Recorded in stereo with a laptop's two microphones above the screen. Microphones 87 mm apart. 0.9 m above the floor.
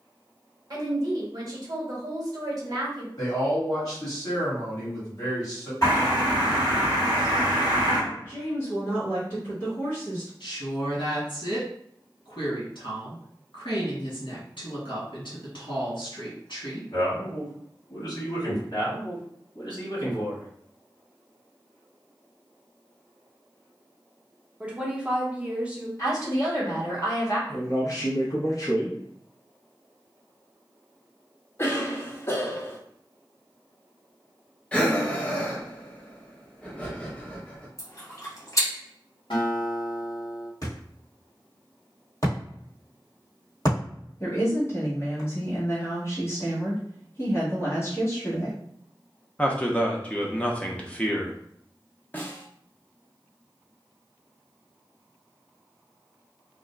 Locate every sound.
0.7 s a woman speaking: 50° right (ahead or behind), 1.0 m
3.2 s a man speaking: 40° left (ahead or behind), 1.5 m
5.8 s a bird: 40° left (ahead or behind), 1.4 m
8.1 s a woman speaking: 20° left (ahead or behind), 1.1 m
10.4 s a woman speaking: 70° left (ahead or behind), 1.6 m
16.9 s a man speaking: 45° left (ahead or behind), 1.3 m
18.7 s a man speaking: 60° left (ahead or behind), 1.6 m
24.6 s a woman speaking: 15° right (ahead or behind), 0.8 m
26.0 s a woman speaking: 40° left (ahead or behind), 1.3 m
27.5 s a man speaking: 40° left (ahead or behind), 0.7 m
31.6 s a cough: 30° left (ahead or behind), 0.5 m
34.7 s breathing: 15° left (ahead or behind), 0.7 m
37.8 s chewing: 40° left (ahead or behind), 1.1 m
39.3 s a guitar: 75° left (ahead or behind), 1.2 m
40.6 s a thud: 35° left (ahead or behind), 1.5 m
44.2 s a woman speaking: 30° left (ahead or behind), 1.1 m
49.4 s a man speaking: 15° left (ahead or behind), 0.5 m
52.1 s a snare drum: 20° left (ahead or behind), 0.5 m